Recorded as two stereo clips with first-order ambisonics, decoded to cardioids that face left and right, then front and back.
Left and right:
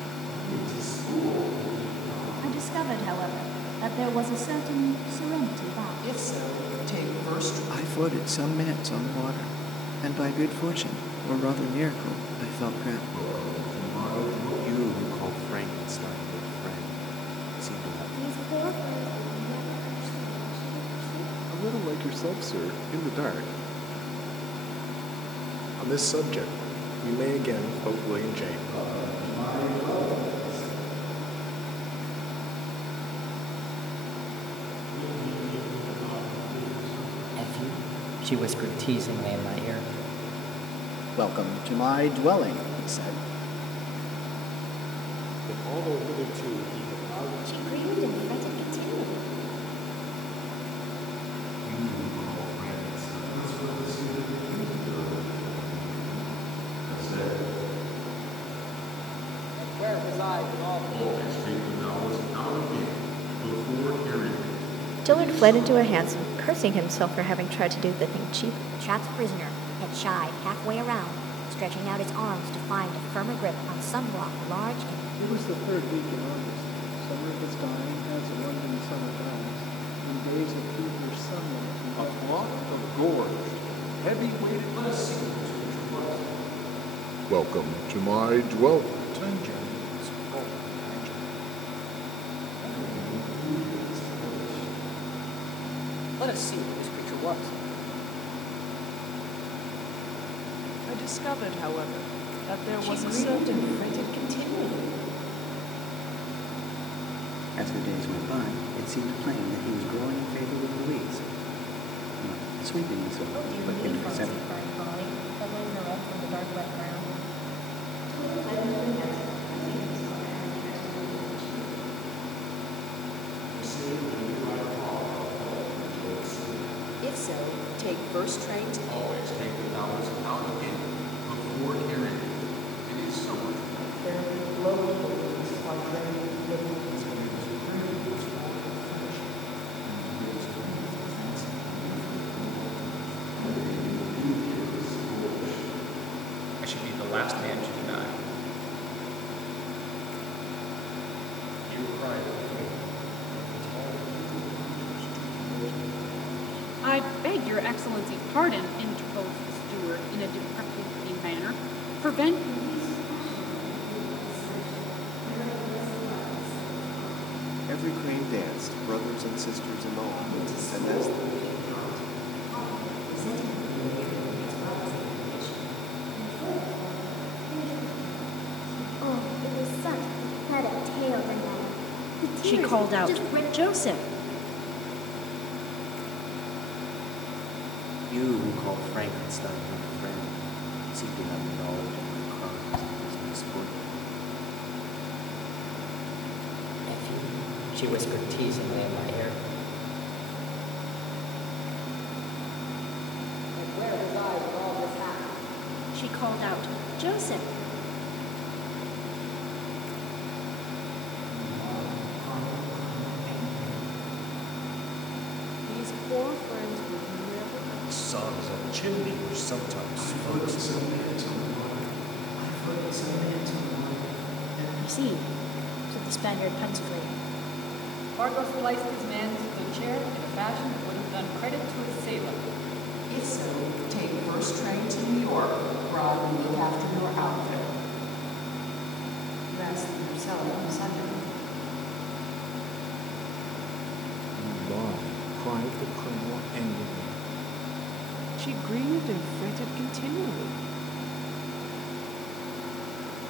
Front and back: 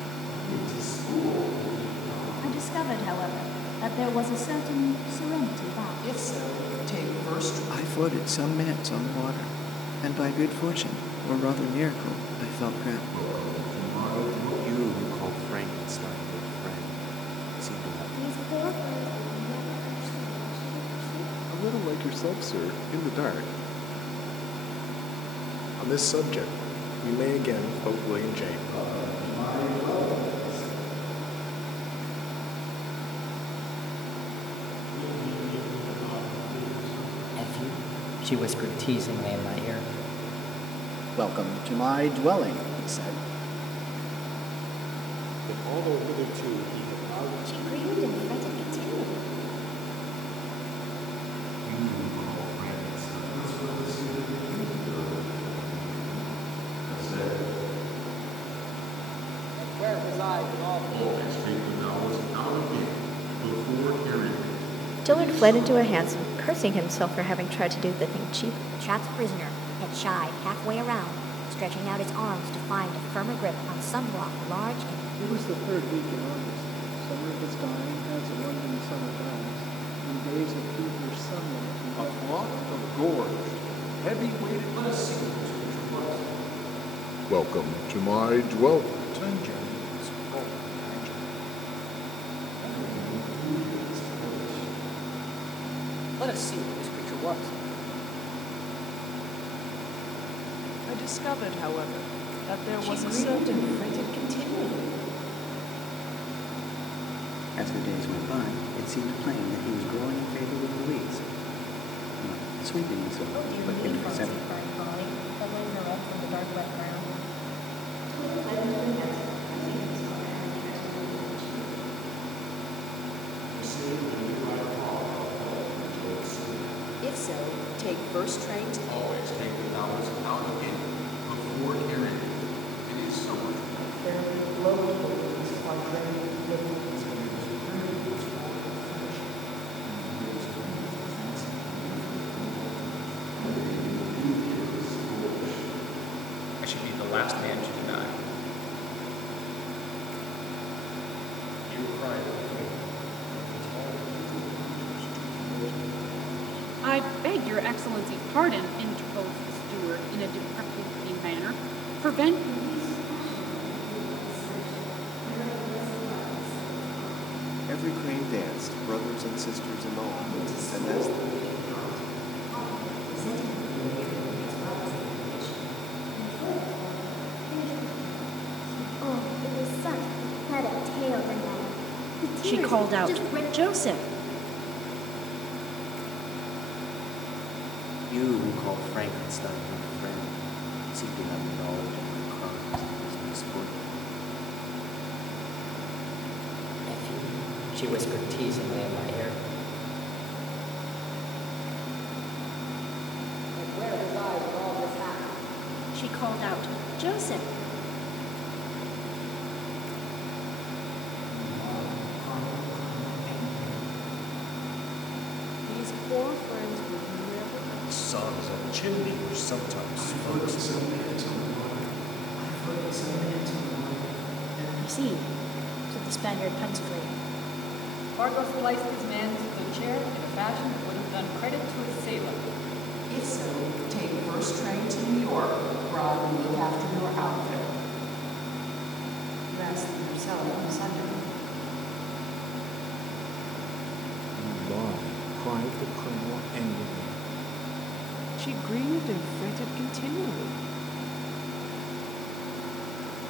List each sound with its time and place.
0.3 s a woman speaking: 20° left, 7.5 m; by 2.3 s 25° left, 10.5 m
2.4 s a woman speaking: 40° right, 1.1 m
6.0 s a woman speaking: 55° left, 4 m
7.7 s a man speaking: 30° left, 0.6 m
13.1 s a man speaking: 160° left, 6 m
14.6 s a man speaking: 140° left, 1.0 m
18.2 s a woman speaking: 40° left, 1.9 m
21.5 s a man speaking: straight ahead, 0.6 m
25.8 s a man speaking: 5° left, 1.0 m
28.7 s a man speaking: 20° left, 8.5 m
34.9 s a man speaking: 35° left, 7.5 m
37.4 s a man speaking: 50° right, 1.1 m
41.2 s a man speaking: 105° left, 0.7 m
45.5 s a man speaking: straight behind, 2.5 m
47.5 s a woman speaking: 65° left, 3 m
51.6 s a man speaking: 160° left, 7 m
53.3 s a man speaking: 60° left, 7 m
59.6 s a woman speaking: 135° left, 2.5 m
60.9 s a man speaking: 165° left, 7.5 m
65.0 s a woman speaking: 100° right, 0.5 m
68.7 s a woman speaking: 125° right, 0.7 m
75.2 s a man speaking: 120° left, 1.1 m
82.0 s a man speaking: 65° left, 1.7 m
84.8 s a man speaking: 145° left, 8.5 m
87.3 s a man speaking: 45° right, 0.6 m
88.9 s a man speaking: 20° right, 1.4 m
92.6 s a man speaking: 155° left, 5 m
96.2 s a man speaking: 85° left, 1.5 m
100.9 s a woman speaking: 35° left, 0.6 m
102.8 s a woman speaking: 85° left, 4 m
107.6 s a man speaking: 25° left, 1.2 m
113.3 s a woman speaking: straight ahead, 3 m
118.1 s a woman speaking: 145° left, 6 m
123.5 s a man speaking: 155° left, 7.5 m
127.0 s a woman speaking: 50° left, 1.9 m
128.9 s a man speaking: 10° left, 5.5 m
133.8 s a woman speaking: 160° left, 3 m
136.9 s a man speaking: 95° left, 4 m
143.3 s a man speaking: 135° left, 6.5 m
146.6 s a man speaking: 15° right, 3.5 m
151.6 s a man speaking: 40° left, 4.5 m
156.8 s a woman speaking: 135° left, 1.2 m
162.5 s a woman speaking: 110° left, 8 m
167.7 s a man speaking: 60° left, 1.2 m
170.1 s a woman speaking: 75° left, 8 m
176.1 s a woman speaking: 10° right, 7 m
179.0 s a woman speaking: 70° left, 1.8 m
182.4 s a woman speaking: 135° left, 0.8 m
188.1 s a man speaking: 35° left, 1.8 m
192.7 s a whoosh: 100° left, 1.3 m
196.9 s a man speaking: 85° left, 3 m
203.6 s a woman speaking: 100° left, 2.5 m
205.9 s a woman speaking: 45° left, 1.9 m
211.3 s a man speaking: 25° left, 6.5 m
215.7 s a woman speaking: 15° left, 1.0 m
217.9 s a man speaking: 10° right, 1.7 m
220.0 s a man speaking: 130° left, 7 m
222.4 s a man speaking: 75° left, 8 m
224.8 s a woman speaking: 100° left, 1.7 m
228.2 s a man speaking: 15° right, 1.9 m
233.1 s a woman speaking: 100° left, 5 m
239.5 s a woman speaking: 145° left, 5 m
244.4 s a man speaking: 145° right, 0.7 m
248.4 s a woman speaking: 80° right, 0.5 m